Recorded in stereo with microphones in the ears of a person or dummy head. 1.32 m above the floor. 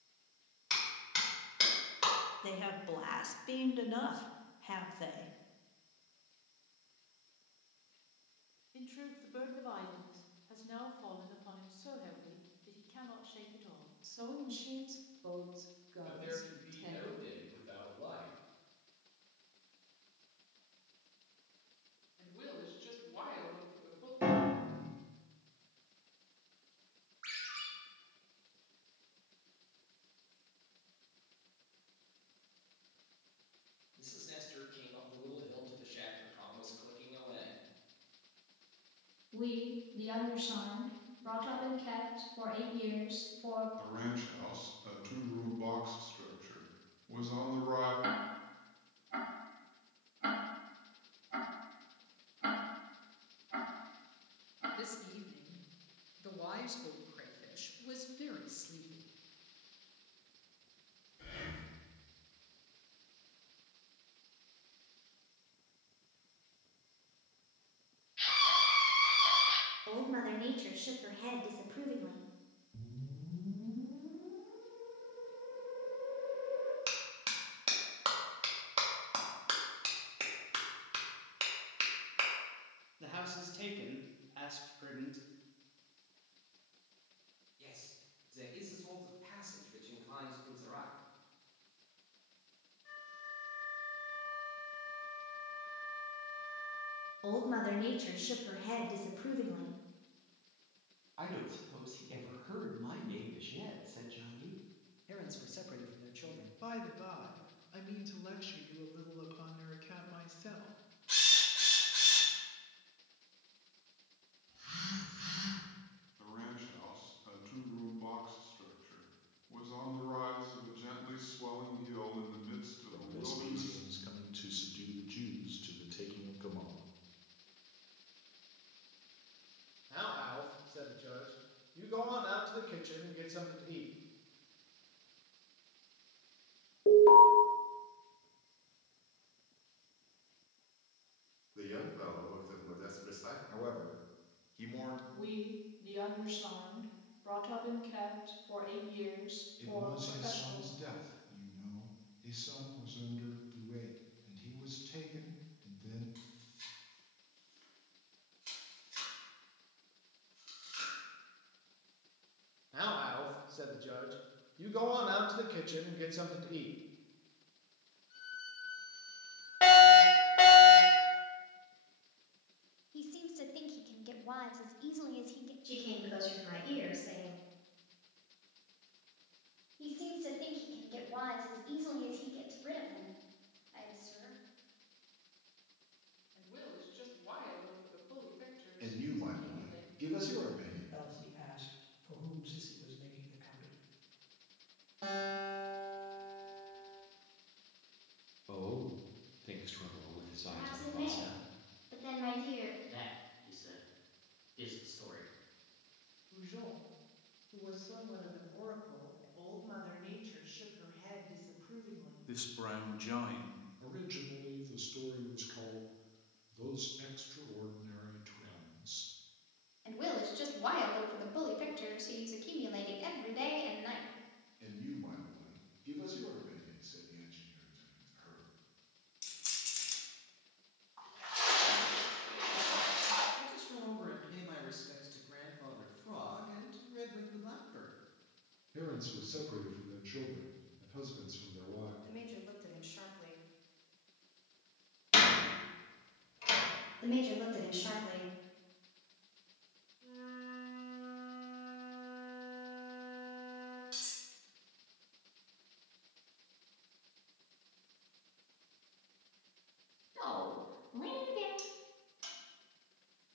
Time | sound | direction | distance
0.7 | a clap | centre (ahead or behind) | 1.9 m
2.4 | a woman speaking | 75° left (ahead or behind) | 0.6 m
8.7 | a woman speaking | 50° left (ahead or behind) | 0.6 m
14.0 | a woman speaking | 70° right (ahead or behind) | 0.7 m
16.0 | a man speaking | 40° right (ahead or behind) | 1.6 m
22.2 | a woman speaking | 50° left (ahead or behind) | 1.1 m
24.2 | a piano | 15° right (ahead or behind) | 0.6 m
27.2 | a ringtone | 45° right (ahead or behind) | 0.6 m
34.0 | a man speaking | 50° left (ahead or behind) | 1.5 m
39.3 | a woman speaking | 15° right (ahead or behind) | 1.4 m
43.8 | a man speaking | 50° right (ahead or behind) | 0.9 m
48.0 | ticking | 55° right (ahead or behind) | 0.6 m
54.8 | a woman speaking | 55° left (ahead or behind) | 0.6 m
61.2 | breathing | 50° left (ahead or behind) | 1.1 m
68.2 | a scream | centre (ahead or behind) | 1.5 m
69.9 | a woman speaking | 30° right (ahead or behind) | 0.6 m
72.7 | a whoosh | 5° right (ahead or behind) | 0.7 m
76.9 | a clap | 35° right (ahead or behind) | 0.5 m
83.0 | a man speaking | 30° right (ahead or behind) | 0.5 m
87.6 | a man speaking | 40° right (ahead or behind) | 1.9 m
92.8 | a flute | 50° left (ahead or behind) | 0.8 m
97.2 | a woman speaking | 65° left (ahead or behind) | 0.7 m
101.2 | a woman speaking | 25° right (ahead or behind) | 0.6 m
105.1 | a man speaking | 60° left (ahead or behind) | 0.6 m
106.6 | a woman speaking | 40° left (ahead or behind) | 0.7 m
111.1 | a drill | centre (ahead or behind) | 0.7 m
114.5 | a phone buzzing | 80° right | 1.4 m
116.2 | a man speaking | 30° left (ahead or behind) | 0.8 m
122.9 | a man speaking | 35° left (ahead or behind) | 0.6 m
129.9 | a man speaking | 20° right (ahead or behind) | 0.8 m
136.9 | an alarm | 60° left (ahead or behind) | 0.9 m
141.6 | a man speaking | 80° right | 1.3 m
143.5 | a man speaking | 40° left (ahead or behind) | 0.7 m
145.1 | a woman speaking | 45° left (ahead or behind) | 1.7 m
149.6 | a man speaking | centre (ahead or behind) | 1.1 m
156.2 | chewing | 45° right (ahead or behind) | 1.1 m
162.7 | a man speaking | 20° right (ahead or behind) | 0.5 m
168.1 | a violin | 25° left (ahead or behind) | 0.7 m
169.6 | a fire alarm | 10° left (ahead or behind) | 0.8 m
172.9 | a woman speaking | 80° left | 0.6 m
175.6 | a woman speaking | 30° left (ahead or behind) | 1.6 m
179.8 | a woman speaking | 20° right (ahead or behind) | 2.0 m
186.3 | a woman speaking | 75° left (ahead or behind) | 1.1 m
188.8 | a man speaking | 50° right (ahead or behind) | 1.1 m
190.9 | a man speaking | 50° left (ahead or behind) | 1.1 m
195.0 | a guitar | 35° right (ahead or behind) | 0.8 m
198.5 | a man speaking | 35° left (ahead or behind) | 0.6 m
200.5 | a woman speaking | 35° left (ahead or behind) | 0.6 m
202.9 | a man speaking | 15° left (ahead or behind) | 1.5 m
206.3 | a woman speaking | 45° left (ahead or behind) | 1.1 m
209.4 | a woman speaking | 40° right (ahead or behind) | 1.0 m
212.3 | a man speaking | 65° left (ahead or behind) | 0.6 m
213.8 | a man speaking | 55° right (ahead or behind) | 0.8 m
219.8 | a woman speaking | 80° left | 1.1 m
224.6 | a man speaking | 40° right (ahead or behind) | 1.2 m
229.2 | keys jangling | 70° left (ahead or behind) | 0.8 m
231.0 | a splash | 10° right (ahead or behind) | 1.6 m
233.4 | a man speaking | 40° left (ahead or behind) | 0.6 m
238.7 | a man speaking | 45° right (ahead or behind) | 0.7 m
242.0 | a woman speaking | 60° left (ahead or behind) | 1.0 m
245.1 | a door slam | 35° left (ahead or behind) | 1.0 m
247.0 | a woman speaking | 15° left (ahead or behind) | 0.9 m
250.0 | a flute | 10° right (ahead or behind) | 0.8 m
253.9 | cutlery clinking | 20° right (ahead or behind) | 0.5 m
260.1 | a woman speaking | 70° left (ahead or behind) | 1.4 m
261.6 | a crack | 90° right | 1.0 m